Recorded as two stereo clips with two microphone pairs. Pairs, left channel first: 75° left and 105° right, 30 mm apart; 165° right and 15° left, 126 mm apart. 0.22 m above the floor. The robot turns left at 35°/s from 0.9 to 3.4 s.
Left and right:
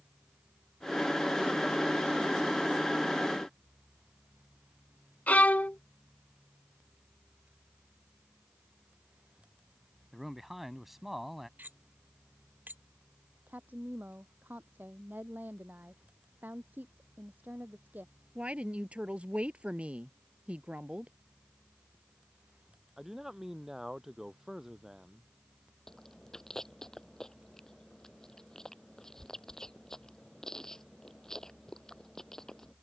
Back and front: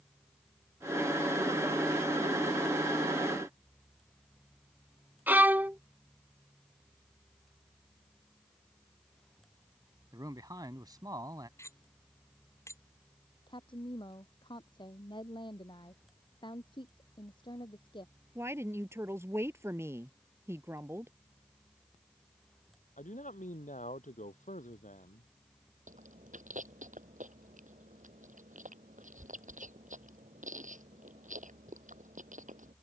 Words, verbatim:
The room behind was small and... Captain Nemo, Conseil, Ned Land, and I found seats in the stern of the skiff. Why didn't you turtles wait for me? He grumbled. I do not mean now to go further than...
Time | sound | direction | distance
5.3 | a violin | 90° left | ?
10.1 | a man speaking | 25° right | ?
11.6 | cutlery clinking | 100° right | ?
13.5 | a woman speaking | 115° right | ?
18.4 | a woman speaking | 55° right | ?
23.0 | a man speaking | straight behind | ?
25.9 | chewing | 5° left | ?